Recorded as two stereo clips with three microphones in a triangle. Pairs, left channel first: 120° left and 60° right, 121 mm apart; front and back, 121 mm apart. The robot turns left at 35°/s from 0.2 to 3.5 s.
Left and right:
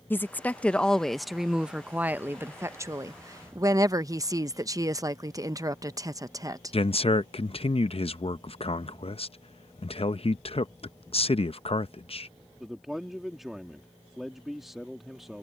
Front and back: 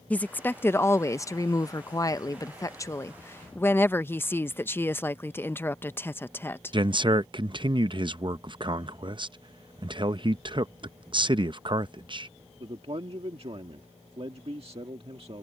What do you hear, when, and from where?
0.1 s a woman speaking: 65° left; by 6.8 s 50° right
6.7 s a man speaking: 140° left
12.6 s a man speaking: 150° right